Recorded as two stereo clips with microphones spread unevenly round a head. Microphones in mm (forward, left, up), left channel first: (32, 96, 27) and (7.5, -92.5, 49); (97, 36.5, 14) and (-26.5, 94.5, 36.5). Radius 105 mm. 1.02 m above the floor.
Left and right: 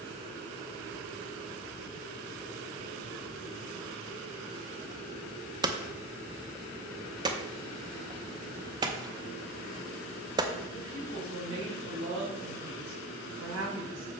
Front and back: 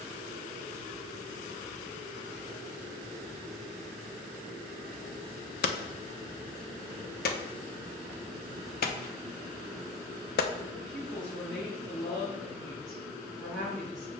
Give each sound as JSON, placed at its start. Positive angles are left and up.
{"t": 5.6, "sound": "hammering", "azimuth_deg": -35, "distance_m": 0.7}
{"t": 10.7, "sound": "a woman speaking", "azimuth_deg": -90, "distance_m": 4.0}